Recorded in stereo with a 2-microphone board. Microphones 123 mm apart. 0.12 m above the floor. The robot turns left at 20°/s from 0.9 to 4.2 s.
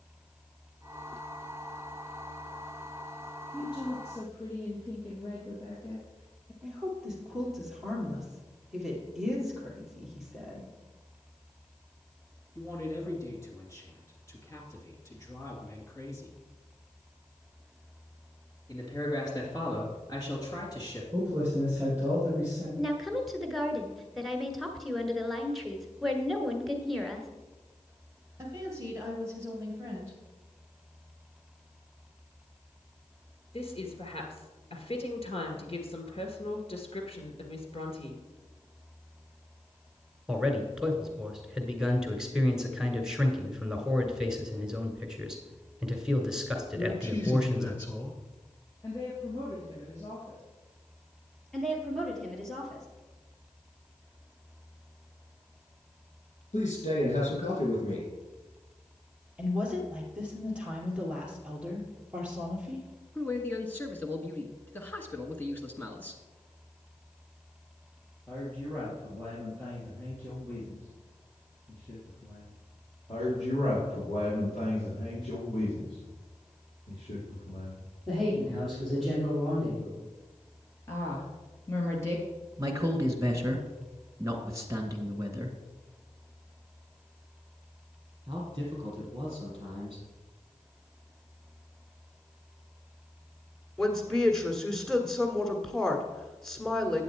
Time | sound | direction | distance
3.5 | a woman speaking | 40° left (ahead or behind) | 3 m
6.6 | a woman speaking | 5° right (ahead or behind) | 3 m
12.6 | a man speaking | 25° left (ahead or behind) | 2 m
18.7 | a man speaking | 30° left (ahead or behind) | 2.5 m
21.1 | a man speaking | 15° right (ahead or behind) | 4 m
22.8 | a woman speaking | centre (ahead or behind) | 1.3 m
28.4 | a woman speaking | 25° right (ahead or behind) | 2.5 m
33.5 | a woman speaking | 50° left (ahead or behind) | 1.8 m
40.3 | a man speaking | 5° right (ahead or behind) | 1.3 m
46.7 | a man speaking | 15° left (ahead or behind) | 1.2 m
48.8 | a woman speaking | 25° left (ahead or behind) | 3.5 m
51.5 | a woman speaking | 5° left (ahead or behind) | 2.5 m
56.5 | a man speaking | 65° left (ahead or behind) | 4.5 m
59.4 | a woman speaking | 10° right (ahead or behind) | 2.5 m
63.1 | a man speaking | 15° left (ahead or behind) | 1.1 m
68.3 | a man speaking | 15° left (ahead or behind) | 3 m
73.1 | a man speaking | 45° left (ahead or behind) | 4.5 m
78.1 | a man speaking | centre (ahead or behind) | 4.5 m
80.9 | a woman speaking | 20° left (ahead or behind) | 3 m
82.6 | a man speaking | 25° right (ahead or behind) | 1.3 m
88.3 | a man speaking | 30° right (ahead or behind) | 3 m
93.8 | a woman speaking | 5° left (ahead or behind) | 1.3 m